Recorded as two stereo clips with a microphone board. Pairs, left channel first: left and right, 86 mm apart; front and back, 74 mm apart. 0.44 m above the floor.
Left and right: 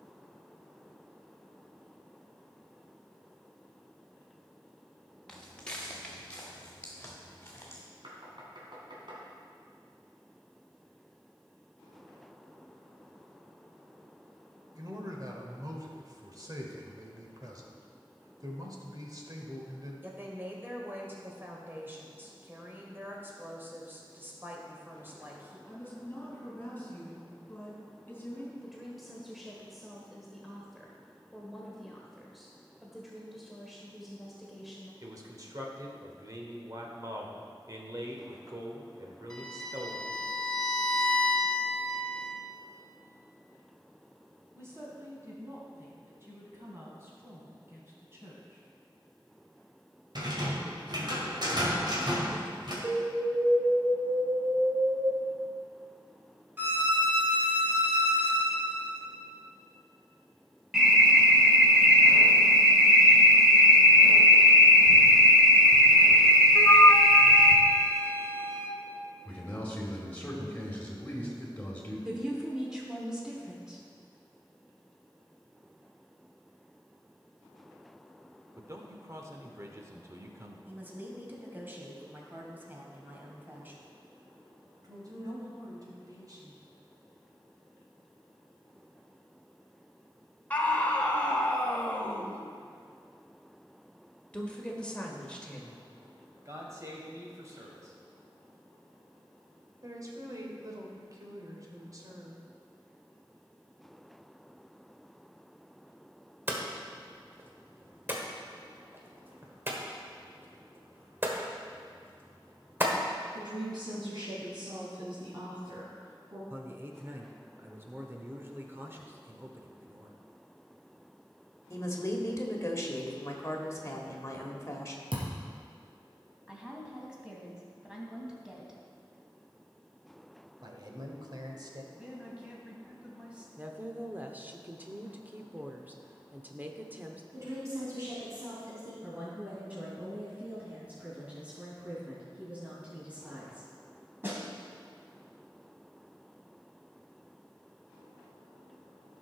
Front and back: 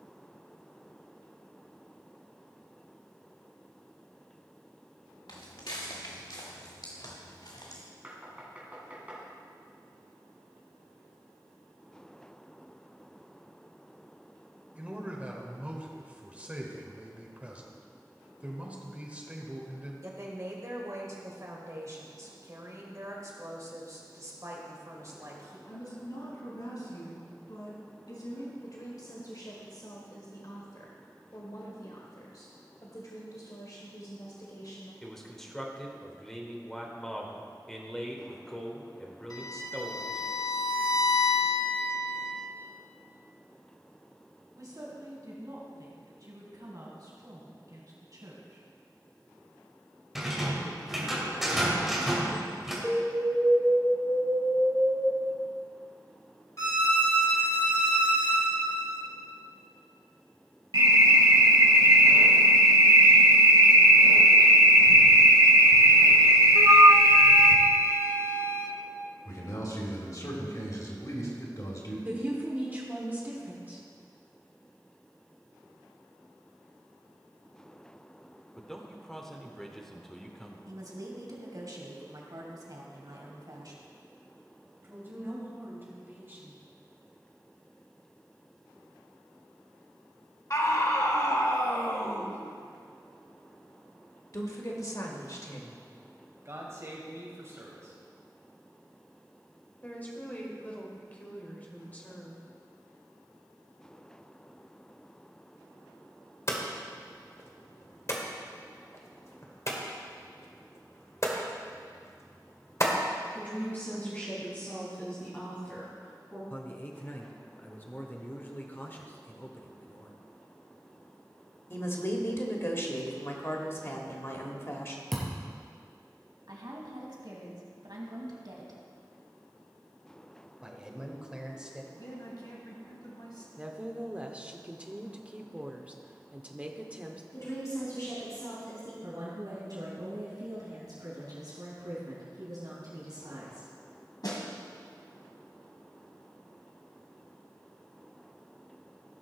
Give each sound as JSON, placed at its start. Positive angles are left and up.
{"t": 5.3, "sound": "footsteps", "azimuth_deg": 10, "distance_m": 2.0}
{"t": 8.0, "sound": "knocking", "azimuth_deg": -110, "distance_m": 2.5}
{"t": 14.8, "sound": "a man speaking", "azimuth_deg": -115, "distance_m": 1.6}
{"t": 20.0, "sound": "a woman speaking", "azimuth_deg": -150, "distance_m": 2.0}
{"t": 25.7, "sound": "a woman speaking", "azimuth_deg": 20, "distance_m": 4.0}
{"t": 28.6, "sound": "a woman speaking", "azimuth_deg": 0, "distance_m": 1.3}
{"t": 35.0, "sound": "a man speaking", "azimuth_deg": -80, "distance_m": 1.4}
{"t": 39.3, "sound": "a violin", "azimuth_deg": 10, "distance_m": 1.3}
{"t": 44.5, "sound": "a woman speaking", "azimuth_deg": -150, "distance_m": 3.0}
{"t": 50.1, "sound": "a rattle", "azimuth_deg": -95, "distance_m": 2.5}
{"t": 52.8, "sound": "an alarm", "azimuth_deg": -110, "distance_m": 1.7}
{"t": 56.6, "sound": "a violin", "azimuth_deg": -30, "distance_m": 1.9}
{"t": 60.7, "sound": "an alarm", "azimuth_deg": -175, "distance_m": 2.0}
{"t": 66.5, "sound": "a flute", "azimuth_deg": 150, "distance_m": 0.8}
{"t": 69.2, "sound": "a man speaking", "azimuth_deg": 20, "distance_m": 2.5}
{"t": 72.0, "sound": "a woman speaking", "azimuth_deg": -160, "distance_m": 1.4}
{"t": 78.6, "sound": "a man speaking", "azimuth_deg": -80, "distance_m": 0.8}
{"t": 80.7, "sound": "a woman speaking", "azimuth_deg": -155, "distance_m": 2.0}
{"t": 84.8, "sound": "a woman speaking", "azimuth_deg": -125, "distance_m": 3.0}
{"t": 90.5, "sound": "a scream", "azimuth_deg": 20, "distance_m": 1.8}
{"t": 94.3, "sound": "a woman speaking", "azimuth_deg": 15, "distance_m": 1.7}
{"t": 96.5, "sound": "a man speaking", "azimuth_deg": -135, "distance_m": 2.5}
{"t": 99.8, "sound": "a woman speaking", "azimuth_deg": -60, "distance_m": 1.8}
{"t": 106.5, "sound": "hammering", "azimuth_deg": -35, "distance_m": 1.4}
{"t": 113.3, "sound": "a woman speaking", "azimuth_deg": -65, "distance_m": 3.0}
{"t": 116.5, "sound": "a man speaking", "azimuth_deg": -50, "distance_m": 0.9}
{"t": 121.7, "sound": "a woman speaking", "azimuth_deg": 45, "distance_m": 1.5}
{"t": 125.1, "sound": "a thud", "azimuth_deg": -85, "distance_m": 2.5}
{"t": 126.5, "sound": "a woman speaking", "azimuth_deg": -170, "distance_m": 2.5}
{"t": 130.6, "sound": "a man speaking", "azimuth_deg": -105, "distance_m": 1.3}
{"t": 131.9, "sound": "a man speaking", "azimuth_deg": -15, "distance_m": 2.5}
{"t": 133.6, "sound": "a woman speaking", "azimuth_deg": -130, "distance_m": 0.8}
{"t": 137.3, "sound": "a woman speaking", "azimuth_deg": -40, "distance_m": 3.0}
{"t": 139.0, "sound": "a woman speaking", "azimuth_deg": -165, "distance_m": 3.0}
{"t": 144.2, "sound": "a snare drum", "azimuth_deg": -25, "distance_m": 2.0}